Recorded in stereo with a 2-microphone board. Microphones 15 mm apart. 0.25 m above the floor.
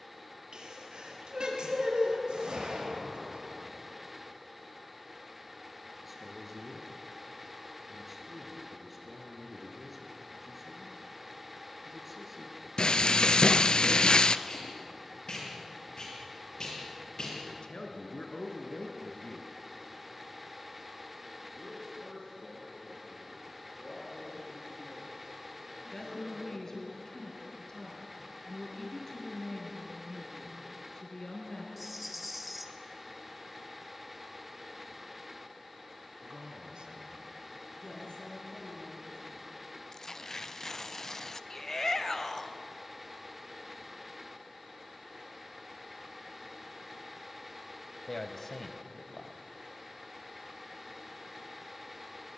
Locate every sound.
0.5 s a sneeze: 60° right (ahead or behind), 7 m
2.3 s a whoosh: 85° right, 6 m
6.0 s a man speaking: 10° right (ahead or behind), 4 m
12.8 s frying: 70° left (ahead or behind), 0.8 m
14.5 s tape being pulled: 50° left (ahead or behind), 6.5 m
17.5 s a man speaking: 65° left (ahead or behind), 3 m
21.6 s a man speaking: 70° left (ahead or behind), 6 m
25.9 s a woman speaking: 30° left (ahead or behind), 5.5 m
31.8 s a rattle: 5° right (ahead or behind), 1.2 m
36.2 s a man speaking: 70° right (ahead or behind), 4 m
37.7 s a woman speaking: 80° left, 6.5 m
39.9 s tearing paper: 30° left (ahead or behind), 0.8 m
41.5 s a shout: 25° left (ahead or behind), 1.6 m
48.1 s a man speaking: 15° left (ahead or behind), 1.3 m